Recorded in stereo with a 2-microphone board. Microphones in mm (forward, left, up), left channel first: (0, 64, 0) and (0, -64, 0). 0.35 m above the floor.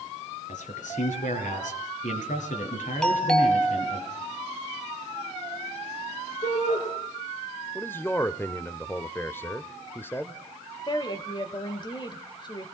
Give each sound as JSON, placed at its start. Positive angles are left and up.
{"t": 0.5, "sound": "a man speaking", "side_deg": 80, "distance_m": 6.5}
{"t": 3.0, "sound": "a doorbell", "side_deg": 5, "distance_m": 2.5}
{"t": 6.4, "sound": "a shout", "side_deg": 75, "distance_m": 6.5}
{"t": 7.8, "sound": "a man speaking", "side_deg": 15, "distance_m": 0.9}
{"t": 10.9, "sound": "a woman speaking", "side_deg": 35, "distance_m": 1.9}